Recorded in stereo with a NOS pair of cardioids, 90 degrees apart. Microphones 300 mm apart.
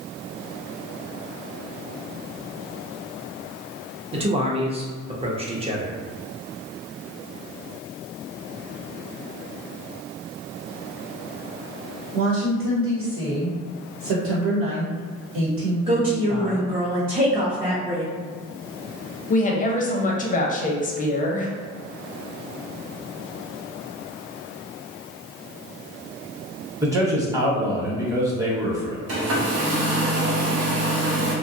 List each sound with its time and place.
4.1 s a man speaking: 20° right, 0.8 m
12.1 s a woman speaking: 50° right, 1.2 m
15.9 s a woman speaking: 15° right, 0.8 m
19.3 s a woman speaking: 30° left, 0.7 m
26.8 s a man speaking: 10° right, 1.2 m
29.1 s a hair dryer: 55° right, 0.9 m